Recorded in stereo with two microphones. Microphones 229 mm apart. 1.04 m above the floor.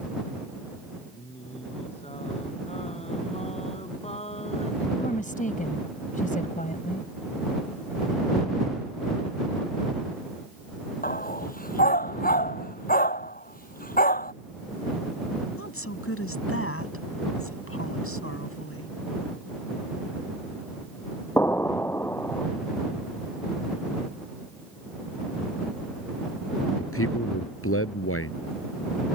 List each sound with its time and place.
1.1 s singing: 25° left (ahead or behind)
5.0 s a woman speaking: 35° left (ahead or behind)
11.0 s a dog barking: 40° left (ahead or behind)
15.6 s a woman speaking: 75° left (ahead or behind)
21.4 s an explosion: 10° left (ahead or behind)
26.8 s a man speaking: 70° left (ahead or behind)